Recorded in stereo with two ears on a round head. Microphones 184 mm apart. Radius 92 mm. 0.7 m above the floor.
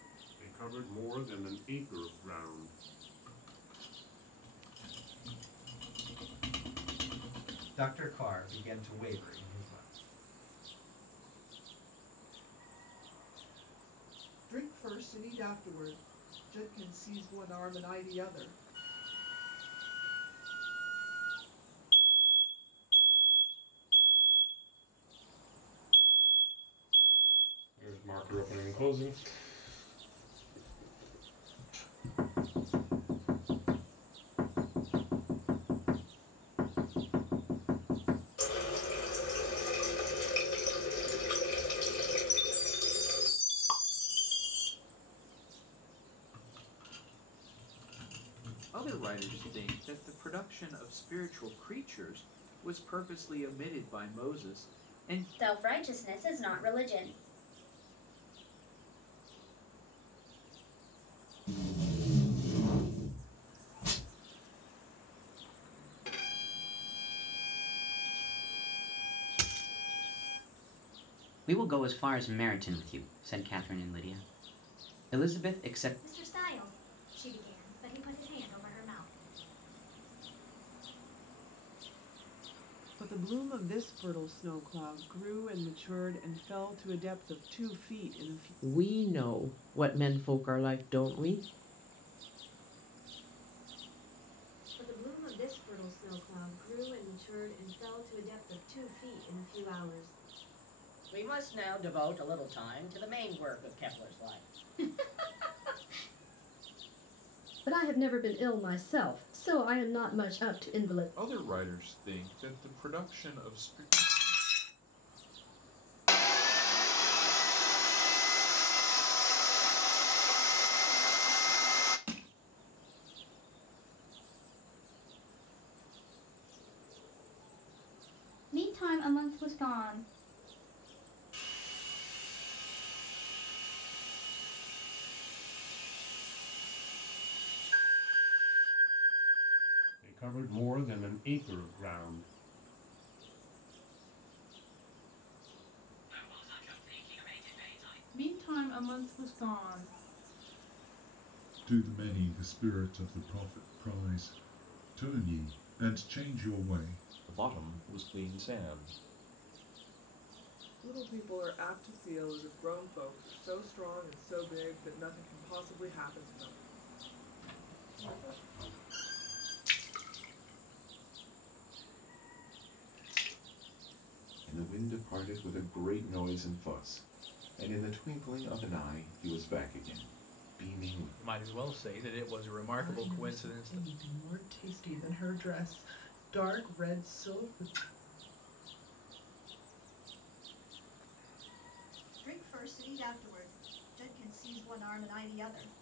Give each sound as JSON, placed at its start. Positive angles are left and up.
{"t": 0.4, "sound": "a man speaking", "side_deg": 20, "distance_m": 2.5}
{"t": 3.3, "sound": "a rattle", "side_deg": 15, "distance_m": 1.2}
{"t": 7.8, "sound": "a man speaking", "side_deg": 55, "distance_m": 3.5}
{"t": 14.5, "sound": "a woman speaking", "side_deg": 65, "distance_m": 2.0}
{"t": 18.7, "sound": "a flute", "side_deg": 30, "distance_m": 1.6}
{"t": 21.9, "sound": "a fire alarm", "side_deg": 40, "distance_m": 3.0}
{"t": 27.8, "sound": "writing", "side_deg": 55, "distance_m": 1.6}
{"t": 32.2, "sound": "knocking", "side_deg": 10, "distance_m": 1.9}
{"t": 38.4, "sound": "a running tap", "side_deg": 55, "distance_m": 2.0}
{"t": 42.3, "sound": "a chime", "side_deg": 60, "distance_m": 1.3}
{"t": 43.7, "sound": "dripping", "side_deg": 5, "distance_m": 1.0}
{"t": 46.3, "sound": "a rattle", "side_deg": 5, "distance_m": 1.5}
{"t": 48.7, "sound": "a man speaking", "side_deg": 10, "distance_m": 0.9}
{"t": 55.4, "sound": "a woman speaking", "side_deg": 60, "distance_m": 3.0}
{"t": 61.5, "sound": "tape being pulled", "side_deg": 35, "distance_m": 3.0}
{"t": 66.0, "sound": "a violin", "side_deg": 35, "distance_m": 1.0}
{"t": 69.4, "sound": "a dropped coin", "side_deg": -70, "distance_m": 0.6}
{"t": 71.5, "sound": "a man speaking", "side_deg": 5, "distance_m": 1.3}
{"t": 76.0, "sound": "a woman speaking", "side_deg": 60, "distance_m": 2.5}
{"t": 83.0, "sound": "a woman speaking", "side_deg": -5, "distance_m": 0.7}
{"t": 88.6, "sound": "a woman speaking", "side_deg": 5, "distance_m": 0.6}
{"t": 94.8, "sound": "a woman speaking", "side_deg": 80, "distance_m": 2.0}
{"t": 101.1, "sound": "a man speaking", "side_deg": 65, "distance_m": 1.6}
{"t": 104.8, "sound": "a giggle", "side_deg": 50, "distance_m": 1.6}
{"t": 107.7, "sound": "a woman speaking", "side_deg": 20, "distance_m": 0.7}
{"t": 111.2, "sound": "a man speaking", "side_deg": -20, "distance_m": 0.9}
{"t": 113.9, "sound": "dishes clattering", "side_deg": 80, "distance_m": 0.6}
{"t": 116.1, "sound": "sawing", "side_deg": 15, "distance_m": 0.5}
{"t": 122.1, "sound": "crushing", "side_deg": -10, "distance_m": 0.5}
{"t": 128.5, "sound": "a woman speaking", "side_deg": 25, "distance_m": 1.5}
{"t": 131.3, "sound": "a hair dryer", "side_deg": 60, "distance_m": 3.0}
{"t": 137.7, "sound": "a flute", "side_deg": -15, "distance_m": 0.9}
{"t": 140.0, "sound": "a man speaking", "side_deg": 15, "distance_m": 3.0}
{"t": 146.1, "sound": "whispering", "side_deg": 55, "distance_m": 3.0}
{"t": 148.1, "sound": "a woman speaking", "side_deg": 60, "distance_m": 1.9}
{"t": 151.7, "sound": "a man speaking", "side_deg": -40, "distance_m": 1.3}
{"t": 157.3, "sound": "a man speaking", "side_deg": -30, "distance_m": 0.8}
{"t": 160.8, "sound": "a woman speaking", "side_deg": 50, "distance_m": 1.2}
{"t": 167.4, "sound": "a squeak", "side_deg": 35, "distance_m": 2.5}
{"t": 169.7, "sound": "a splash", "side_deg": 45, "distance_m": 0.7}
{"t": 174.5, "sound": "a man speaking", "side_deg": 40, "distance_m": 1.4}
{"t": 181.2, "sound": "a man speaking", "side_deg": 5, "distance_m": 0.9}
{"t": 182.8, "sound": "a woman speaking", "side_deg": 65, "distance_m": 2.5}
{"t": 187.7, "sound": "a splash", "side_deg": 15, "distance_m": 1.5}
{"t": 192.2, "sound": "a woman speaking", "side_deg": 60, "distance_m": 3.5}